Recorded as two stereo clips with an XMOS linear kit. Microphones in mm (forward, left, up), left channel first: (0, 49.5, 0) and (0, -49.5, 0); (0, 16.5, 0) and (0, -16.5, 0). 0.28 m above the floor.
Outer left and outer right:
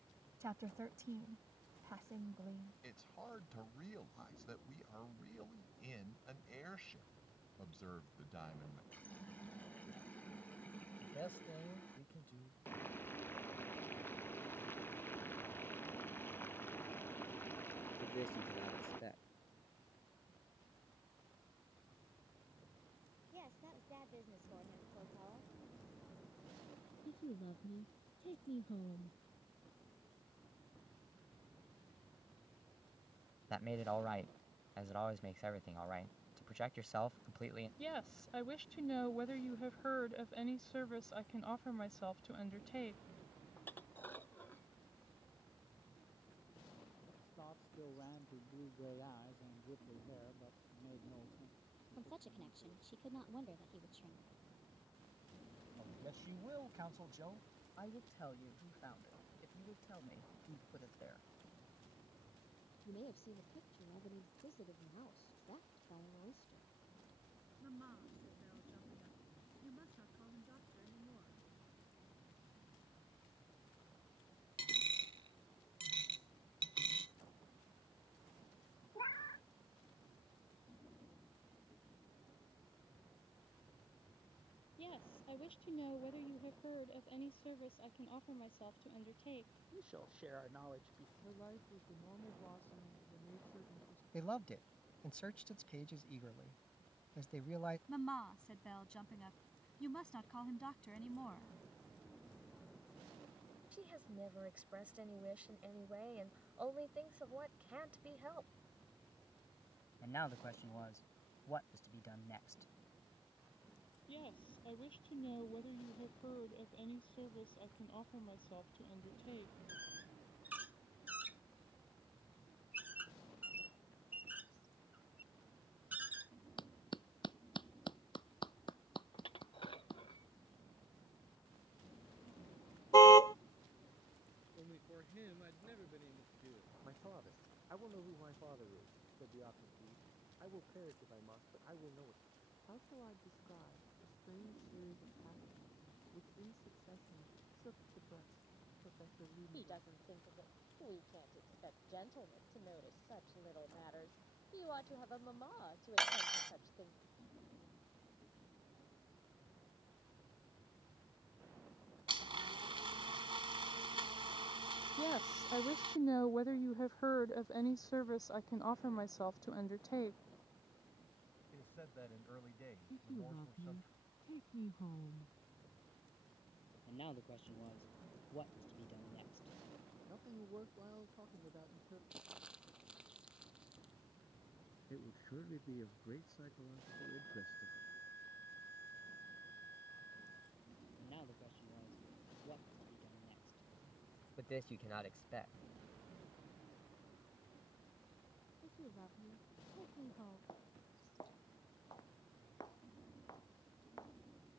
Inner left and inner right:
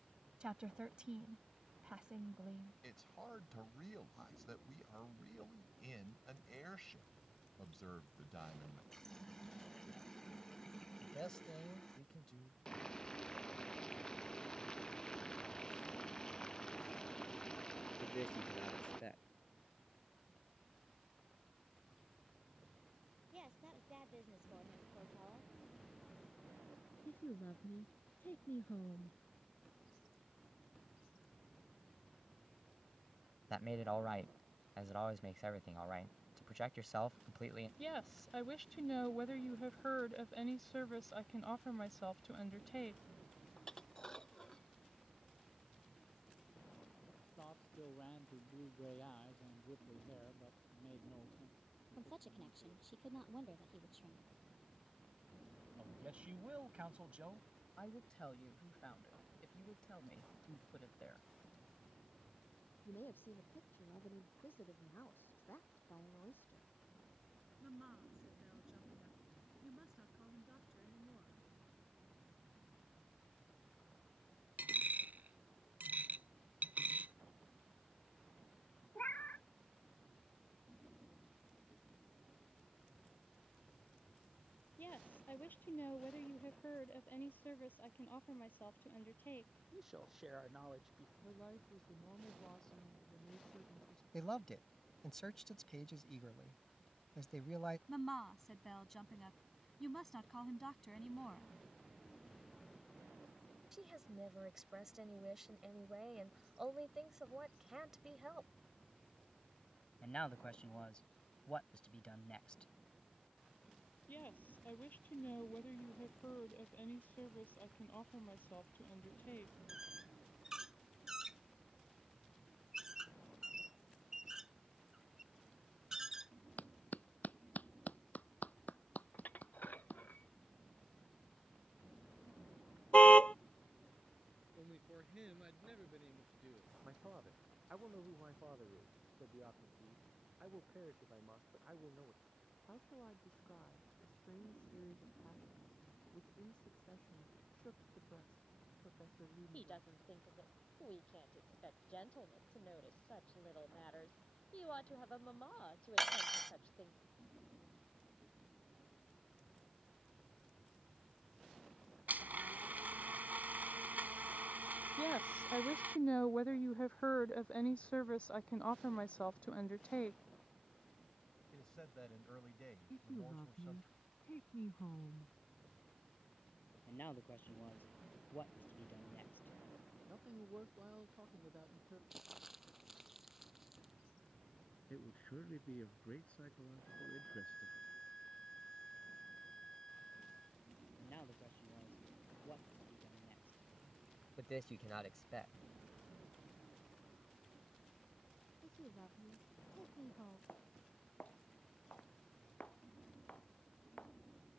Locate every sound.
0.4 s a woman speaking: 30° right (ahead or behind)
2.8 s a man speaking: 5° left (ahead or behind)
8.9 s a running tap: 15° left (ahead or behind)
11.0 s a man speaking: 20° left (ahead or behind)
12.7 s boiling: 20° left (ahead or behind)
18.0 s a man speaking: 35° left (ahead or behind)
23.3 s a woman speaking: 25° right (ahead or behind)
27.1 s a woman speaking: 70° left (ahead or behind)
33.5 s a man speaking: 5° right (ahead or behind)
37.8 s a woman speaking: 5° left (ahead or behind)
43.6 s dishes clattering: 20° left (ahead or behind)
47.2 s a man speaking: 30° left (ahead or behind)
52.0 s a woman speaking: centre (ahead or behind)
55.8 s a man speaking: 40° right (ahead or behind)
57.8 s a woman speaking: 30° left (ahead or behind)
62.9 s a woman speaking: 85° left
67.6 s a woman speaking: 15° right (ahead or behind)
74.6 s a dropped coin: 60° right (ahead or behind)
79.0 s a cat meowing: 60° left (ahead or behind)
84.8 s a woman speaking: 65° left (ahead or behind)
89.7 s a man speaking: 10° right (ahead or behind)
91.2 s a woman speaking: 15° left (ahead or behind)
94.1 s a man speaking: 10° left (ahead or behind)
97.9 s a woman speaking: 10° left (ahead or behind)
103.7 s a woman speaking: 15° right (ahead or behind)
110.0 s a man speaking: 30° left (ahead or behind)
114.1 s a woman speaking: 60° left (ahead or behind)
119.7 s a squeak: 15° right (ahead or behind)
126.6 s a clap: 55° left (ahead or behind)
129.1 s dishes clattering: 65° left (ahead or behind)
132.9 s a car horn: 40° left (ahead or behind)
134.6 s a man speaking: 20° right (ahead or behind)
136.8 s a man speaking: 30° right (ahead or behind)
142.7 s a woman speaking: 35° left (ahead or behind)
149.5 s a woman speaking: 35° left (ahead or behind)
156.0 s cutlery clinking: 5° left (ahead or behind)
162.1 s a blender: 60° right (ahead or behind)
165.0 s a woman speaking: 40° left (ahead or behind)
171.5 s a man speaking: 20° left (ahead or behind)
172.9 s a woman speaking: 60° left (ahead or behind)
176.9 s a man speaking: 75° left (ahead or behind)
180.1 s a man speaking: 35° right (ahead or behind)
182.1 s crumpling: 10° right (ahead or behind)
184.9 s a man speaking: 40° left (ahead or behind)
186.9 s a violin: 25° left (ahead or behind)
191.0 s a man speaking: 70° left (ahead or behind)
194.4 s a man speaking: 15° left (ahead or behind)
198.6 s a woman speaking: 15° left (ahead or behind)
200.5 s footsteps: 50° left (ahead or behind); by 204.1 s 40° left (ahead or behind)